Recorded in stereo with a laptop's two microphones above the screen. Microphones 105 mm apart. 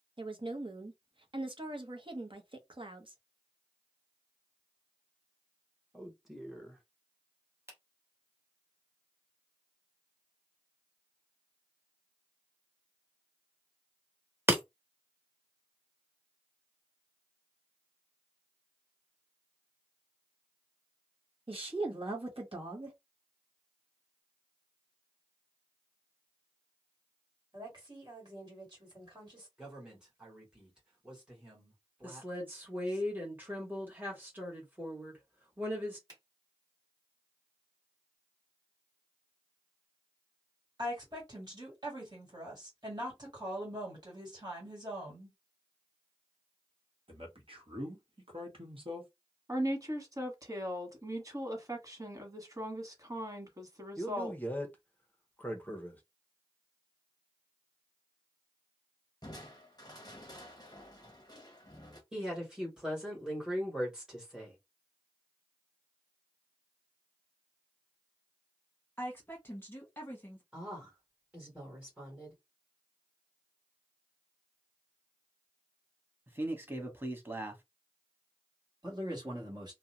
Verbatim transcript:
There was no moon, and the stars were hidden by thick clouds. Oh dear. Is she in love with the dog? Alexei Alexandrovich was unconscious. Government, I repeat, was to him... The sled swayed and trembled, half started forward. One of his... I expect him to do everything for us, and not to call a moment of his time his own. Can that be true? He cried to himself. Our natures dovetailed. Mutual affection of the strongest kind was the result. You don't know yet, cried Provost. He had a few pleasant, lingering words to say. I expect him to do everything. Ah, Isabel responded. Phoenix gave a pleased laugh. Butler is one of the most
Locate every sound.
0.2 s a woman speaking: 50° right (ahead or behind), 0.6 m
5.9 s a man speaking: 5° right (ahead or behind), 0.9 m
7.7 s a finger snap: 25° right (ahead or behind), 0.8 m
14.5 s breaking glass: 25° right (ahead or behind), 0.8 m
21.5 s a woman speaking: 60° right (ahead or behind), 1.2 m
27.5 s a woman speaking: 40° right (ahead or behind), 1.5 m
29.6 s a man speaking: 10° right (ahead or behind), 1.3 m
32.0 s a woman speaking: 15° right (ahead or behind), 1.1 m
36.1 s a finger snap: 35° right (ahead or behind), 1.6 m
40.8 s a woman speaking: 40° right (ahead or behind), 1.7 m
47.1 s a man speaking: 55° right (ahead or behind), 0.9 m
49.5 s a woman speaking: 35° right (ahead or behind), 1.1 m
54.0 s a man speaking: 15° left (ahead or behind), 0.6 m
59.2 s crushing: 40° left (ahead or behind), 0.6 m
62.1 s a woman speaking: 5° right (ahead or behind), 1.3 m
69.0 s a woman speaking: 20° left (ahead or behind), 1.0 m
70.5 s a woman speaking: 15° right (ahead or behind), 1.4 m
76.3 s a man speaking: 20° right (ahead or behind), 1.0 m
78.8 s a man speaking: 40° right (ahead or behind), 1.1 m